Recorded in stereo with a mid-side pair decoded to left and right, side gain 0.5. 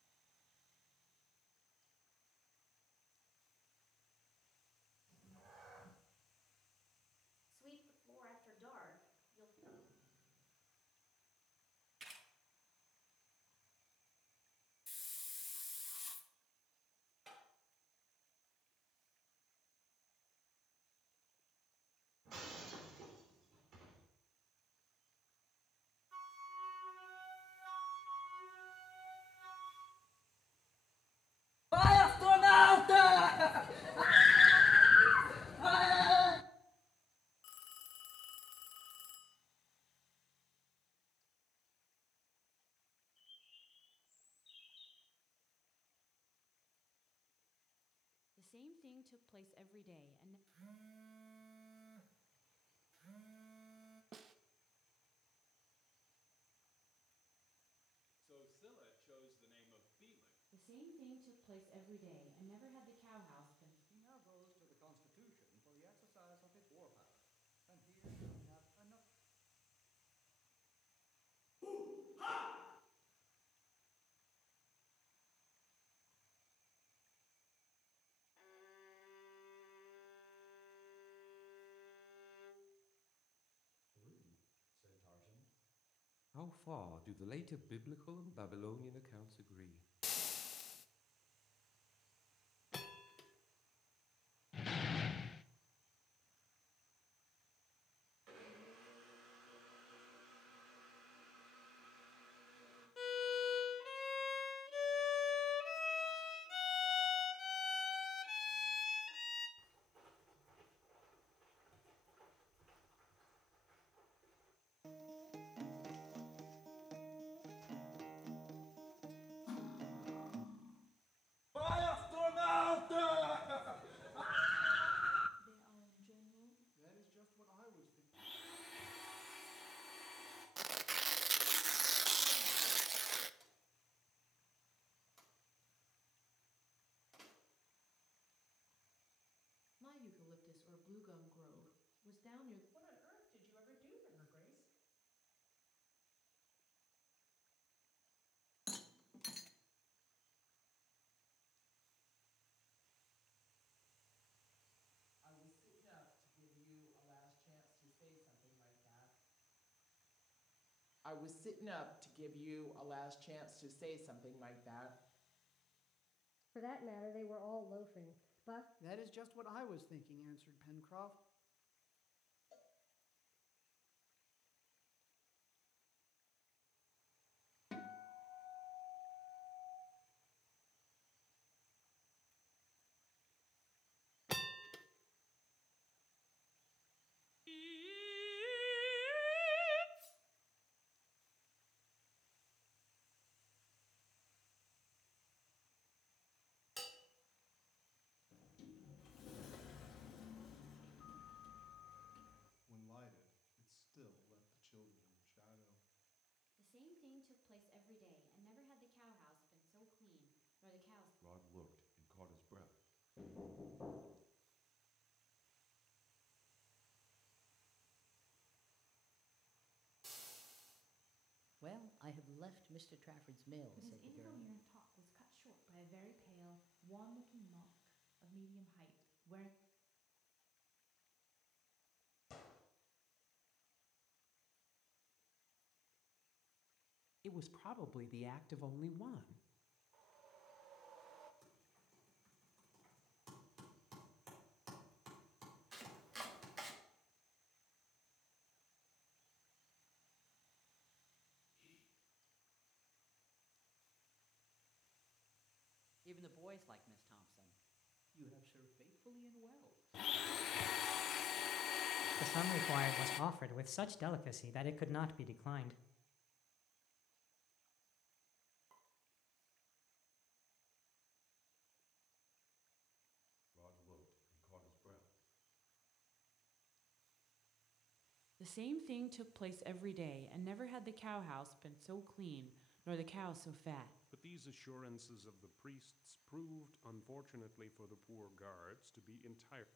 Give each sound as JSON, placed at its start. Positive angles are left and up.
{"t": 5.1, "sound": "a cat meowing", "azimuth_deg": -65, "distance_m": 3.0}
{"t": 7.5, "sound": "a woman speaking", "azimuth_deg": 30, "distance_m": 3.5}
{"t": 9.6, "sound": "a piano", "azimuth_deg": -25, "distance_m": 3.5}
{"t": 12.0, "sound": "a camera shutter", "azimuth_deg": -30, "distance_m": 5.5}
{"t": 14.9, "sound": "a hiss", "azimuth_deg": 15, "distance_m": 1.6}
{"t": 17.3, "sound": "tapping", "azimuth_deg": -25, "distance_m": 5.0}
{"t": 22.2, "sound": "breaking glass", "azimuth_deg": -60, "distance_m": 3.0}
{"t": 26.1, "sound": "a flute", "azimuth_deg": -45, "distance_m": 3.5}
{"t": 31.7, "sound": "a scream", "azimuth_deg": 30, "distance_m": 0.7}
{"t": 37.4, "sound": "a phone ringing", "azimuth_deg": 70, "distance_m": 0.8}
{"t": 43.2, "sound": "a bird", "azimuth_deg": 30, "distance_m": 1.2}
{"t": 48.4, "sound": "a woman speaking", "azimuth_deg": 20, "distance_m": 0.8}
{"t": 50.5, "sound": "a phone buzzing", "azimuth_deg": -40, "distance_m": 1.1}
{"t": 54.1, "sound": "a snare drum", "azimuth_deg": -45, "distance_m": 0.7}
{"t": 58.2, "sound": "a man speaking", "azimuth_deg": 15, "distance_m": 3.0}
{"t": 60.5, "sound": "a woman speaking", "azimuth_deg": -60, "distance_m": 2.0}
{"t": 63.9, "sound": "a man speaking", "azimuth_deg": -55, "distance_m": 1.8}
{"t": 68.0, "sound": "a thud", "azimuth_deg": -65, "distance_m": 4.0}
{"t": 71.6, "sound": "a shout", "azimuth_deg": 30, "distance_m": 1.1}
{"t": 78.4, "sound": "a violin", "azimuth_deg": 65, "distance_m": 0.7}
{"t": 83.9, "sound": "a man speaking", "azimuth_deg": -55, "distance_m": 4.5}
{"t": 86.3, "sound": "a man speaking", "azimuth_deg": 40, "distance_m": 0.9}
{"t": 90.0, "sound": "frying", "azimuth_deg": 50, "distance_m": 0.6}
{"t": 92.7, "sound": "a bell", "azimuth_deg": 30, "distance_m": 1.2}
{"t": 94.5, "sound": "a door slam", "azimuth_deg": 35, "distance_m": 0.5}
{"t": 98.3, "sound": "a blender", "azimuth_deg": -65, "distance_m": 4.0}
{"t": 103.0, "sound": "a violin", "azimuth_deg": 35, "distance_m": 0.9}
{"t": 109.6, "sound": "footsteps", "azimuth_deg": -35, "distance_m": 6.0}
{"t": 114.8, "sound": "a guitar", "azimuth_deg": -30, "distance_m": 0.6}
{"t": 119.5, "sound": "cutlery clinking", "azimuth_deg": 40, "distance_m": 1.6}
{"t": 121.5, "sound": "a scream", "azimuth_deg": 0, "distance_m": 1.1}
{"t": 125.4, "sound": "a woman speaking", "azimuth_deg": 5, "distance_m": 1.8}
{"t": 126.8, "sound": "a man speaking", "azimuth_deg": -5, "distance_m": 3.0}
{"t": 128.1, "sound": "a blender", "azimuth_deg": 5, "distance_m": 2.5}
{"t": 130.6, "sound": "tearing paper", "azimuth_deg": -25, "distance_m": 0.5}
{"t": 133.4, "sound": "a drawer", "azimuth_deg": -20, "distance_m": 4.5}
{"t": 139.8, "sound": "a woman speaking", "azimuth_deg": 15, "distance_m": 2.0}
{"t": 142.7, "sound": "a woman speaking", "azimuth_deg": -35, "distance_m": 6.0}
{"t": 148.7, "sound": "a rattle", "azimuth_deg": 10, "distance_m": 1.0}
{"t": 155.2, "sound": "a woman speaking", "azimuth_deg": -60, "distance_m": 4.5}
{"t": 161.0, "sound": "a woman speaking", "azimuth_deg": -5, "distance_m": 1.7}
{"t": 166.6, "sound": "a woman speaking", "azimuth_deg": 25, "distance_m": 0.7}
{"t": 168.8, "sound": "a man speaking", "azimuth_deg": 60, "distance_m": 0.7}
{"t": 172.5, "sound": "a cowbell", "azimuth_deg": 55, "distance_m": 1.3}
{"t": 177.7, "sound": "a guitar", "azimuth_deg": 25, "distance_m": 1.8}
{"t": 184.3, "sound": "a bell", "azimuth_deg": -5, "distance_m": 0.7}
{"t": 187.5, "sound": "singing", "azimuth_deg": 0, "distance_m": 0.5}
{"t": 189.9, "sound": "cutlery clinking", "azimuth_deg": 25, "distance_m": 2.0}
{"t": 196.8, "sound": "a bell", "azimuth_deg": -10, "distance_m": 2.5}
{"t": 198.3, "sound": "a sliding door", "azimuth_deg": 60, "distance_m": 1.3}
{"t": 202.7, "sound": "a man speaking", "azimuth_deg": 40, "distance_m": 1.7}
{"t": 206.6, "sound": "a woman speaking", "azimuth_deg": -25, "distance_m": 2.5}
{"t": 211.2, "sound": "a man speaking", "azimuth_deg": -40, "distance_m": 1.0}
{"t": 213.2, "sound": "knocking", "azimuth_deg": 20, "distance_m": 0.9}
{"t": 220.0, "sound": "frying", "azimuth_deg": -30, "distance_m": 5.0}
{"t": 221.6, "sound": "a man speaking", "azimuth_deg": -50, "distance_m": 0.9}
{"t": 223.8, "sound": "a woman speaking", "azimuth_deg": -50, "distance_m": 1.5}
{"t": 232.3, "sound": "a gunshot", "azimuth_deg": 55, "distance_m": 2.0}
{"t": 237.2, "sound": "a woman speaking", "azimuth_deg": 65, "distance_m": 0.6}
{"t": 239.9, "sound": "a whoosh", "azimuth_deg": -60, "distance_m": 1.1}
{"t": 241.4, "sound": "typing on a keyboard", "azimuth_deg": -45, "distance_m": 5.0}
{"t": 245.7, "sound": "chopping", "azimuth_deg": -20, "distance_m": 2.5}
{"t": 251.6, "sound": "whispering", "azimuth_deg": 55, "distance_m": 0.9}
{"t": 256.1, "sound": "a woman speaking", "azimuth_deg": -15, "distance_m": 1.2}
{"t": 258.1, "sound": "a man speaking", "azimuth_deg": -25, "distance_m": 1.9}
{"t": 259.9, "sound": "a blender", "azimuth_deg": 60, "distance_m": 0.6}
{"t": 262.2, "sound": "a man speaking", "azimuth_deg": 65, "distance_m": 0.7}
{"t": 268.7, "sound": "a pop", "azimuth_deg": -55, "distance_m": 1.7}
{"t": 273.5, "sound": "a man speaking", "azimuth_deg": 35, "distance_m": 3.0}
{"t": 278.4, "sound": "a woman speaking", "azimuth_deg": -50, "distance_m": 0.7}
{"t": 284.1, "sound": "a man speaking", "azimuth_deg": 15, "distance_m": 0.6}